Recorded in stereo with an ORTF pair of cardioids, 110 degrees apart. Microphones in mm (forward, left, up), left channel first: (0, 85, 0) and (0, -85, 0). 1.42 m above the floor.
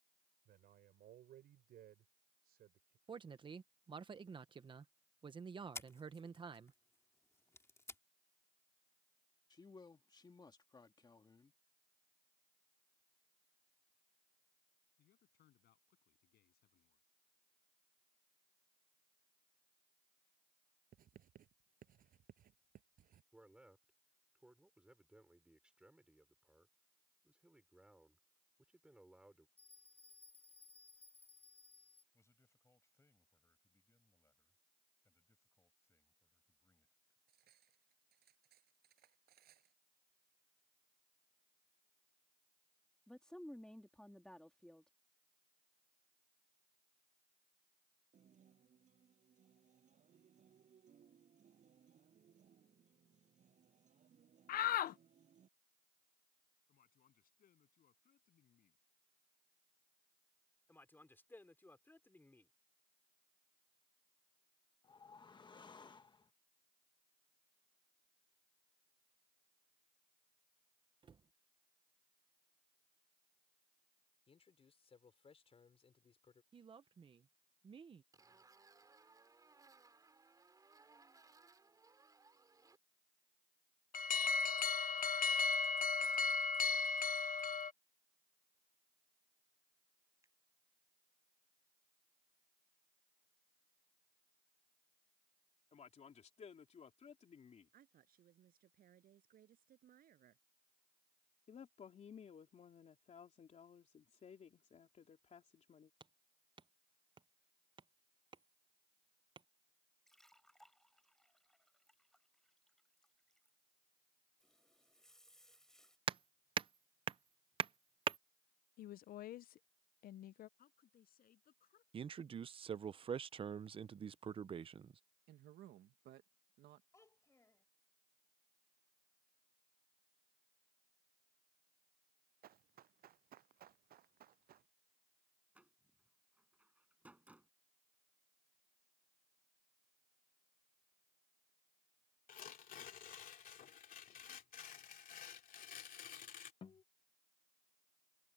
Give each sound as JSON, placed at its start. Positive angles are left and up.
{"t": 0.5, "sound": "a man speaking", "azimuth_deg": -65}
{"t": 3.1, "sound": "a man speaking", "azimuth_deg": -30}
{"t": 5.8, "sound": "scissors", "azimuth_deg": 15}
{"t": 9.5, "sound": "a man speaking", "azimuth_deg": 25}
{"t": 15.0, "sound": "a man speaking", "azimuth_deg": 70}
{"t": 20.9, "sound": "writing", "azimuth_deg": -55}
{"t": 23.3, "sound": "a man speaking", "azimuth_deg": -5}
{"t": 29.6, "sound": "a bell", "azimuth_deg": 10}
{"t": 32.1, "sound": "a man speaking", "azimuth_deg": 15}
{"t": 37.3, "sound": "cutlery clinking", "azimuth_deg": -65}
{"t": 43.1, "sound": "a woman speaking", "azimuth_deg": 5}
{"t": 48.1, "sound": "a guitar", "azimuth_deg": -45}
{"t": 54.5, "sound": "a shout", "azimuth_deg": 60}
{"t": 56.7, "sound": "a man speaking", "azimuth_deg": 55}
{"t": 60.7, "sound": "a man speaking", "azimuth_deg": 10}
{"t": 64.8, "sound": "a whoosh", "azimuth_deg": 30}
{"t": 71.0, "sound": "a cupboard door", "azimuth_deg": -30}
{"t": 74.3, "sound": "a man speaking", "azimuth_deg": 35}
{"t": 76.5, "sound": "a woman speaking", "azimuth_deg": -30}
{"t": 78.1, "sound": "a zipper", "azimuth_deg": -20}
{"t": 83.9, "sound": "an alarm", "azimuth_deg": 55}
{"t": 90.2, "sound": "a finger snap", "azimuth_deg": -15}
{"t": 95.7, "sound": "a man speaking", "azimuth_deg": 40}
{"t": 97.7, "sound": "a woman speaking", "azimuth_deg": -55}
{"t": 101.5, "sound": "a woman speaking", "azimuth_deg": 45}
{"t": 106.0, "sound": "hammering", "azimuth_deg": -25}
{"t": 110.1, "sound": "a splash", "azimuth_deg": 5}
{"t": 114.4, "sound": "a running tap", "azimuth_deg": 5}
{"t": 116.1, "sound": "hammering", "azimuth_deg": -30}
{"t": 118.8, "sound": "a woman speaking", "azimuth_deg": 60}
{"t": 120.6, "sound": "a woman speaking", "azimuth_deg": 60}
{"t": 121.9, "sound": "a man speaking", "azimuth_deg": -30}
{"t": 125.3, "sound": "a man speaking", "azimuth_deg": -70}
{"t": 126.9, "sound": "a child speaking", "azimuth_deg": 20}
{"t": 132.4, "sound": "running footsteps", "azimuth_deg": -60}
{"t": 135.6, "sound": "a door slam", "azimuth_deg": -5}
{"t": 142.3, "sound": "tearing paper", "azimuth_deg": 55}
{"t": 146.6, "sound": "a guitar", "azimuth_deg": 35}